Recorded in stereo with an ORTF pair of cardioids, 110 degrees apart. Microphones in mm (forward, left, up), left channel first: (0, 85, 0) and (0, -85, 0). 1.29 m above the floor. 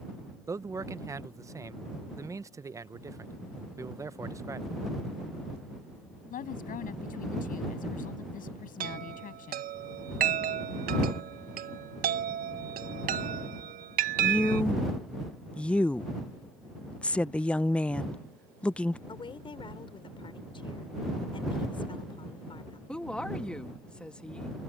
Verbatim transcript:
Though the work in hand was the same, the means to the end were different. We will therefore describe them. Love has grown up between the two as a result of this personality attraction. You, you, said the young man, looking. Away they rattled with a parting cheer, and peace fell upon the farm. Who are you? Says he.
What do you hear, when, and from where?
0.5 s a man speaking: 20° right
6.3 s a woman speaking: 55° left
8.8 s a chime: 65° right
14.2 s a woman speaking: 5° left
19.1 s a woman speaking: 30° left
22.9 s a woman speaking: 5° left